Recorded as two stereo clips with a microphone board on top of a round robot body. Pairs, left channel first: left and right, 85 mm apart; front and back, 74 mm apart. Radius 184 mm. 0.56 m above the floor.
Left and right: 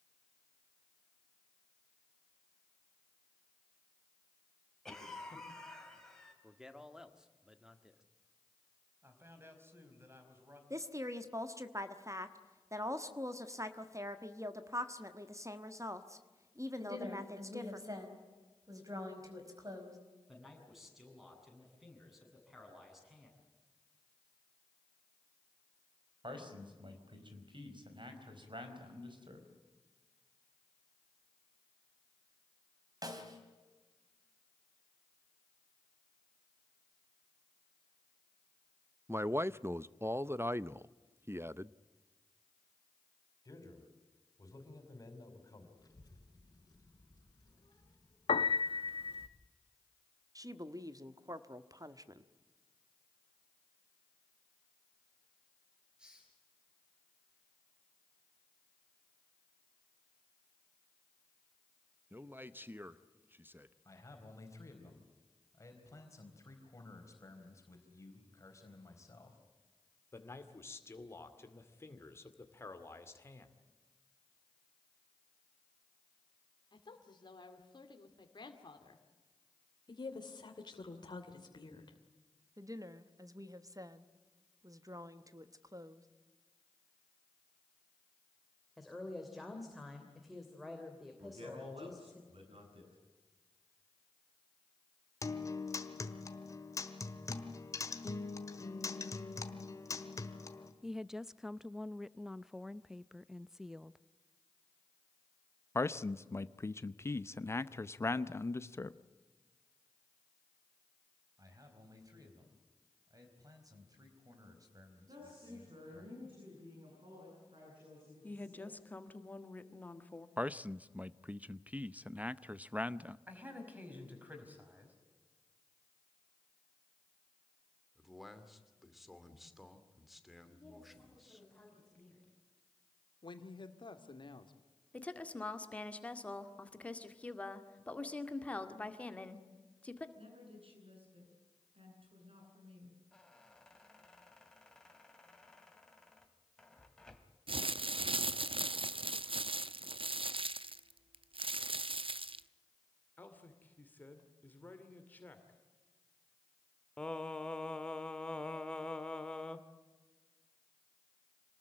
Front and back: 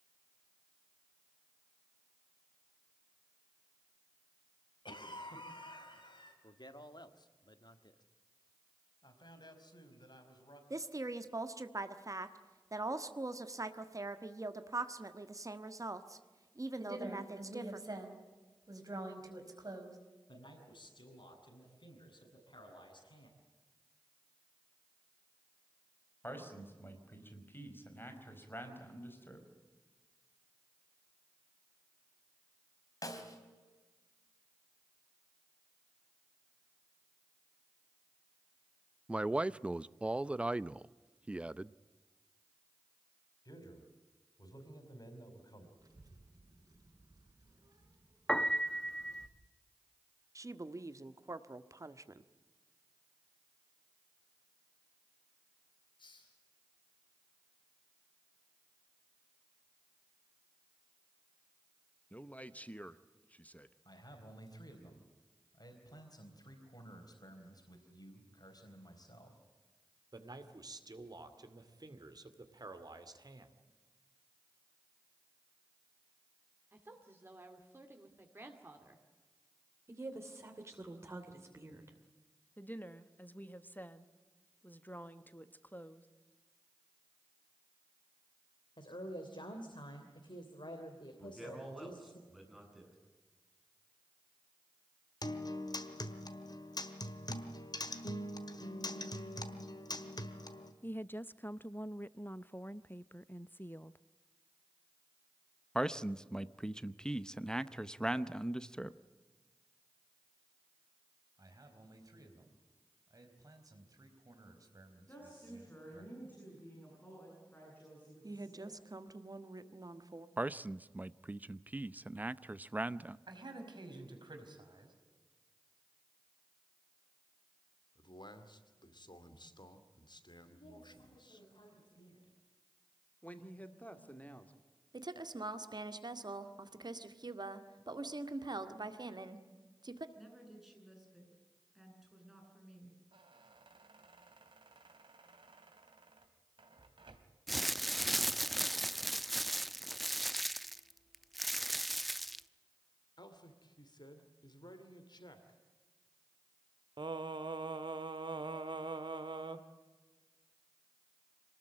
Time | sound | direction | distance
4.8 | a cough | 5° left | 5.5 m
6.4 | a man speaking | 10° right | 2.0 m
9.0 | a man speaking | 25° right | 4 m
10.7 | a woman speaking | 140° right | 1.6 m
16.8 | a woman speaking | 140° right | 5 m
20.3 | a man speaking | 5° right | 8 m
26.2 | a man speaking | 65° right | 5 m
33.0 | a snare drum | 45° right | 3 m
39.1 | a man speaking | 120° right | 0.7 m
43.5 | a man speaking | 40° left | 4.5 m
45.8 | a child speaking | 135° left | 6.5 m
48.3 | a piano | 80° left | 0.6 m
50.4 | a woman speaking | 135° right | 1.4 m
56.0 | a hiss | 10° right | 4.5 m
62.1 | a man speaking | 50° right | 1.2 m
63.9 | a man speaking | 35° left | 4 m
70.1 | a man speaking | 150° left | 2.5 m
76.7 | a woman speaking | 120° left | 2.5 m
79.9 | a woman speaking | 125° left | 3 m
82.6 | a woman speaking | 60° right | 1.6 m
88.8 | a woman speaking | straight ahead | 3 m
91.2 | a man speaking | 95° right | 7.5 m
95.2 | a guitar | 35° left | 1.5 m
100.8 | a woman speaking | 10° right | 0.8 m
105.8 | a man speaking | 70° left | 1.0 m
111.4 | a man speaking | 140° right | 3.5 m
115.1 | a woman speaking | 65° right | 10 m
118.2 | a woman speaking | 160° left | 2.0 m
120.4 | a man speaking | 145° right | 0.9 m
123.3 | a man speaking | 160° right | 5.5 m
128.0 | a man speaking | straight ahead | 3 m
130.5 | a woman speaking | 5° left | 6.5 m
133.2 | a woman speaking | 70° left | 2.5 m
134.9 | a woman speaking | 165° left | 2 m
140.2 | a woman speaking | 95° right | 7.5 m
143.1 | a squeak | 170° left | 2 m
147.5 | crumpling | 90° right | 0.8 m
153.2 | a man speaking | 20° left | 2.5 m
157.0 | singing | 170° left | 1.4 m